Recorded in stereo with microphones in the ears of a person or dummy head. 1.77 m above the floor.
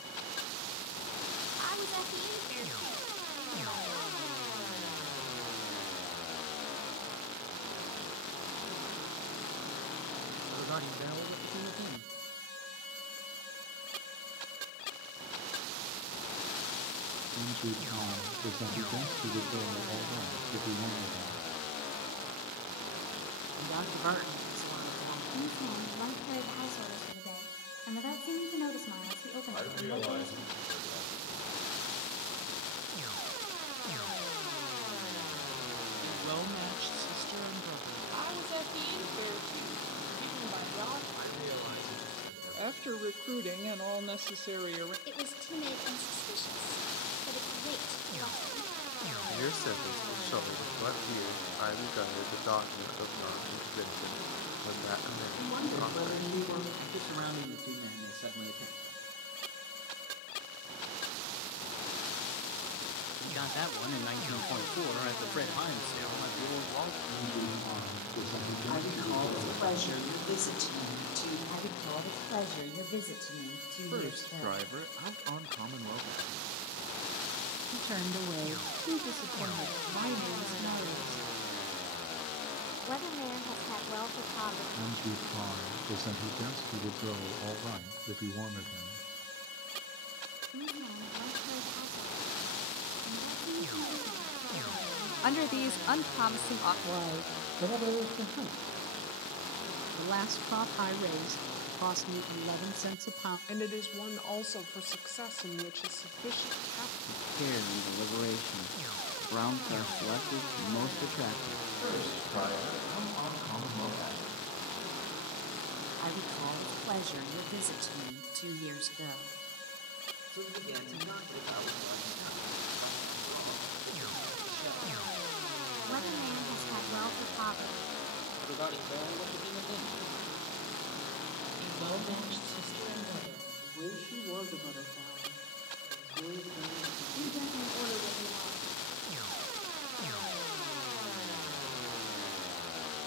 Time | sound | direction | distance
1.6 | a woman speaking | 65° right (ahead or behind) | 1.5 m
10.5 | a man speaking | 80° right | 0.7 m
17.4 | a man speaking | 25° right (ahead or behind) | 1.0 m
23.6 | a woman speaking | 70° right (ahead or behind) | 1.7 m
25.3 | a woman speaking | 55° left (ahead or behind) | 2.5 m
29.5 | a man speaking | 40° left (ahead or behind) | 8 m
36.0 | a woman speaking | 70° right (ahead or behind) | 0.8 m
38.1 | a woman speaking | 25° right (ahead or behind) | 2 m
41.1 | a man speaking | 85° right | 5.5 m
42.5 | a woman speaking | 35° right (ahead or behind) | 0.8 m
45.1 | a woman speaking | 25° left (ahead or behind) | 2 m
49.3 | a man speaking | 80° left | 1.0 m
55.4 | a woman speaking | 75° left (ahead or behind) | 6 m
56.8 | a man speaking | 70° right (ahead or behind) | 1.6 m
63.2 | a man speaking | 60° left (ahead or behind) | 0.9 m
67.1 | a man speaking | 55° left (ahead or behind) | 4.5 m
68.7 | a woman speaking | 85° left | 4.5 m
71.5 | a woman speaking | 45° left (ahead or behind) | 2 m
73.9 | a man speaking | 55° right (ahead or behind) | 0.6 m
77.7 | a woman speaking | 15° right (ahead or behind) | 1.3 m
79.9 | a woman speaking | 60° right (ahead or behind) | 3 m
82.9 | a woman speaking | 15° left (ahead or behind) | 0.6 m
84.8 | a man speaking | 10° right (ahead or behind) | 0.9 m
90.5 | a woman speaking | 65° right (ahead or behind) | 3 m
95.2 | a woman speaking | 50° left (ahead or behind) | 0.6 m
96.8 | a man speaking | 20° right (ahead or behind) | 1.6 m
100.0 | a woman speaking | 75° right (ahead or behind) | 0.5 m
103.5 | a woman speaking | 10° left (ahead or behind) | 1.3 m
107.1 | a man speaking | 65° left (ahead or behind) | 0.9 m
111.8 | a man speaking | 25° left (ahead or behind) | 9 m
116.0 | a woman speaking | 55° right (ahead or behind) | 1.0 m
120.3 | a man speaking | 85° right | 5.5 m
125.9 | a woman speaking | 85° right | 0.6 m
128.4 | a man speaking | 25° left (ahead or behind) | 3.5 m
131.6 | a woman speaking | 35° right (ahead or behind) | 5.5 m
133.6 | a woman speaking | centre (ahead or behind) | 4 m
137.2 | a woman speaking | 25° left (ahead or behind) | 3 m